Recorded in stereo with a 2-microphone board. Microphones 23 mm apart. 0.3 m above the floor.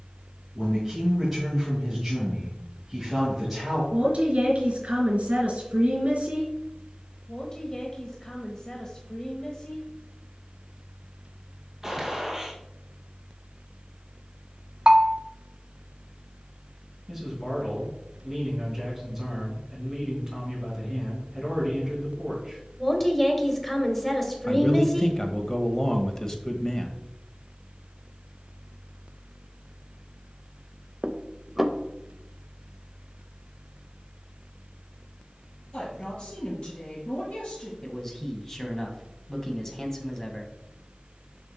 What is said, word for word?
When the king returned from his journey, he found the tower. Won't you Yankees come and set us free, Missy? Won't you Yankees come and set us free, Missy? Missus Bartle, leaning on Jackson's arm and leading Tommy by the hand, had already entered the porch. Won't you Yankees come and set us free, Missy? I really Missy? think I will go along with this good man. I've not seen him today, nor yesterday. It was he, sure enough, looking as handsome as ever.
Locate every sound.
0.6 s a man speaking: centre (ahead or behind), 3.5 m
3.9 s a woman speaking: 60° right (ahead or behind), 3 m
7.3 s a woman speaking: 30° left (ahead or behind), 1.1 m
11.8 s a gunshot: 10° right (ahead or behind), 1.7 m
14.9 s a bell: 40° right (ahead or behind), 0.5 m
17.1 s a man speaking: centre (ahead or behind), 3.5 m
22.8 s a woman speaking: 10° left (ahead or behind), 1.4 m
24.5 s a man speaking: 30° left (ahead or behind), 1.1 m
31.0 s dishes clattering: 10° right (ahead or behind), 0.6 m
35.7 s a woman speaking: 55° left (ahead or behind), 4.5 m
37.8 s a man speaking: 25° left (ahead or behind), 1.6 m